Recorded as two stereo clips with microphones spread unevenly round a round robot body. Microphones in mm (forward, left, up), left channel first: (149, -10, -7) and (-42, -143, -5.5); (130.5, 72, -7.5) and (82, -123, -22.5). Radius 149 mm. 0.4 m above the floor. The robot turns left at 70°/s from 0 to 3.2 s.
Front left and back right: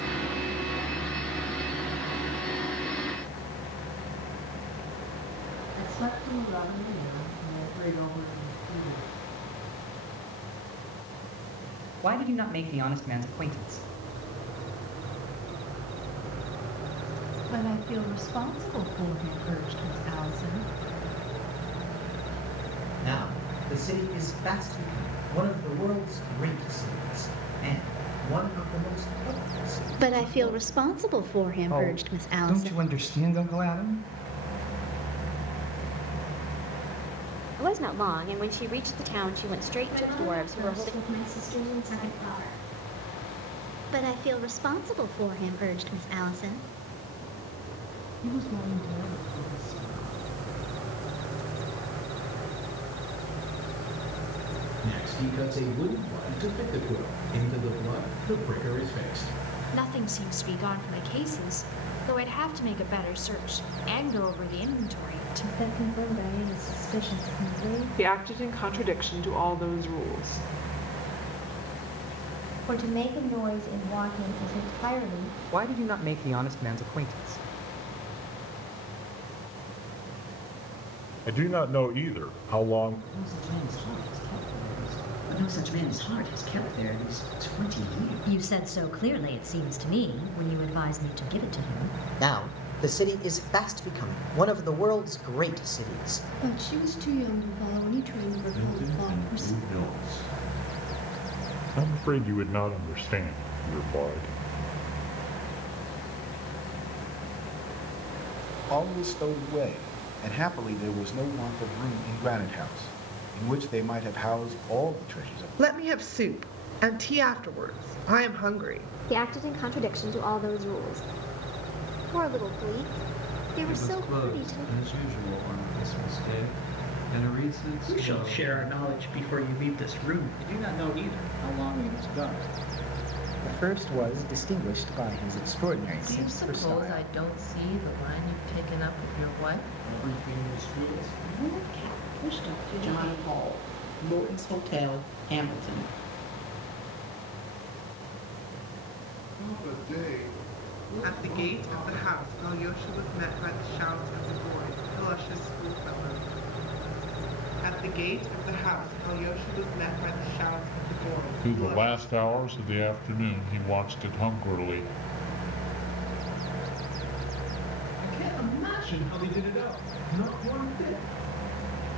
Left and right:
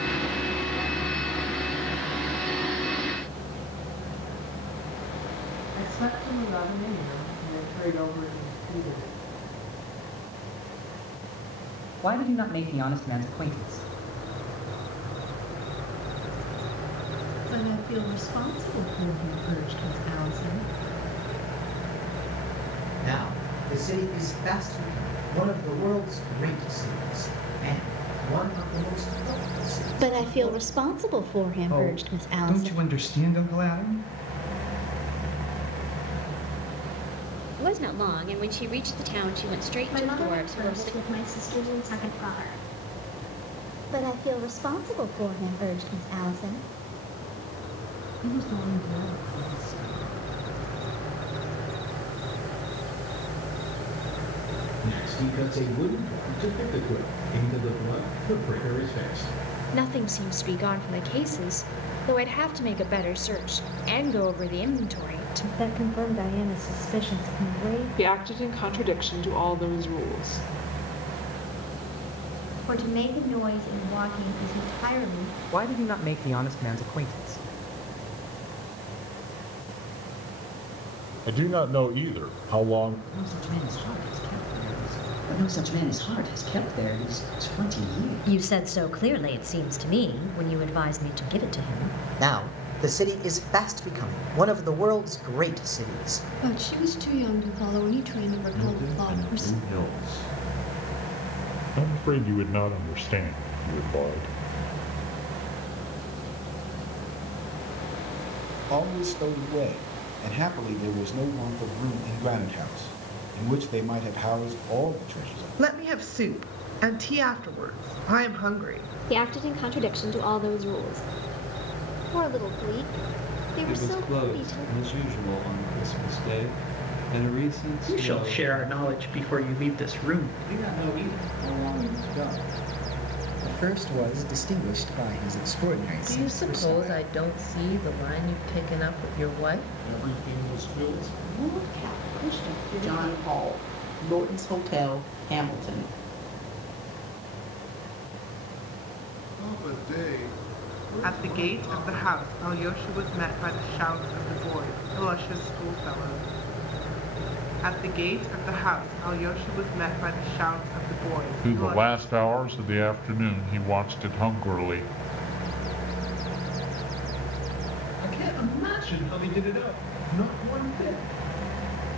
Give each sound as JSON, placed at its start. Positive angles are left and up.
{"t": 5.8, "sound": "a woman speaking", "azimuth_deg": 75, "distance_m": 3.5}
{"t": 12.0, "sound": "a man speaking", "azimuth_deg": 155, "distance_m": 2.0}
{"t": 17.5, "sound": "a woman speaking", "azimuth_deg": 120, "distance_m": 1.9}
{"t": 23.0, "sound": "a man speaking", "azimuth_deg": -65, "distance_m": 9.0}
{"t": 30.0, "sound": "a woman speaking", "azimuth_deg": -130, "distance_m": 1.1}
{"t": 31.7, "sound": "a man speaking", "azimuth_deg": 115, "distance_m": 1.8}
{"t": 37.6, "sound": "a woman speaking", "azimuth_deg": -65, "distance_m": 1.5}
{"t": 39.9, "sound": "a woman speaking", "azimuth_deg": 100, "distance_m": 6.0}
{"t": 43.9, "sound": "a woman speaking", "azimuth_deg": -175, "distance_m": 1.0}
{"t": 48.2, "sound": "a woman speaking", "azimuth_deg": 125, "distance_m": 2.5}
{"t": 54.8, "sound": "a man speaking", "azimuth_deg": 135, "distance_m": 3.5}
{"t": 59.7, "sound": "a woman speaking", "azimuth_deg": 40, "distance_m": 1.4}
{"t": 65.6, "sound": "a woman speaking", "azimuth_deg": -10, "distance_m": 1.8}
{"t": 68.0, "sound": "a woman speaking", "azimuth_deg": 105, "distance_m": 1.3}
{"t": 72.7, "sound": "a woman speaking", "azimuth_deg": 110, "distance_m": 2.5}
{"t": 75.5, "sound": "a man speaking", "azimuth_deg": 150, "distance_m": 0.9}
{"t": 81.3, "sound": "a man speaking", "azimuth_deg": -45, "distance_m": 1.8}
{"t": 83.1, "sound": "a man speaking", "azimuth_deg": 115, "distance_m": 4.0}
{"t": 85.3, "sound": "a man speaking", "azimuth_deg": 5, "distance_m": 7.0}
{"t": 88.3, "sound": "a woman speaking", "azimuth_deg": 75, "distance_m": 1.6}
{"t": 92.2, "sound": "a man speaking", "azimuth_deg": -35, "distance_m": 2.0}
{"t": 96.4, "sound": "a woman speaking", "azimuth_deg": 95, "distance_m": 1.9}
{"t": 98.5, "sound": "a man speaking", "azimuth_deg": 85, "distance_m": 4.0}
{"t": 101.8, "sound": "a man speaking", "azimuth_deg": 110, "distance_m": 1.0}
{"t": 108.7, "sound": "a man speaking", "azimuth_deg": -50, "distance_m": 3.0}
{"t": 115.6, "sound": "a woman speaking", "azimuth_deg": -110, "distance_m": 1.6}
{"t": 119.1, "sound": "a woman speaking", "azimuth_deg": 90, "distance_m": 0.8}
{"t": 122.1, "sound": "a woman speaking", "azimuth_deg": 140, "distance_m": 0.9}
{"t": 123.7, "sound": "a man speaking", "azimuth_deg": 15, "distance_m": 4.5}
{"t": 127.9, "sound": "a man speaking", "azimuth_deg": -10, "distance_m": 5.0}
{"t": 130.4, "sound": "a man speaking", "azimuth_deg": -55, "distance_m": 5.5}
{"t": 133.4, "sound": "a man speaking", "azimuth_deg": -65, "distance_m": 2.5}
{"t": 136.1, "sound": "a woman speaking", "azimuth_deg": 45, "distance_m": 2.0}
{"t": 139.8, "sound": "a man speaking", "azimuth_deg": 75, "distance_m": 4.0}
{"t": 141.2, "sound": "a woman speaking", "azimuth_deg": -30, "distance_m": 8.5}
{"t": 142.8, "sound": "a woman speaking", "azimuth_deg": -25, "distance_m": 10.0}
{"t": 149.4, "sound": "a man speaking", "azimuth_deg": 100, "distance_m": 5.0}
{"t": 151.0, "sound": "a woman speaking", "azimuth_deg": -10, "distance_m": 3.5}
{"t": 157.6, "sound": "a woman speaking", "azimuth_deg": -20, "distance_m": 4.0}
{"t": 161.4, "sound": "a man speaking", "azimuth_deg": -25, "distance_m": 2.5}
{"t": 168.0, "sound": "a man speaking", "azimuth_deg": 85, "distance_m": 7.5}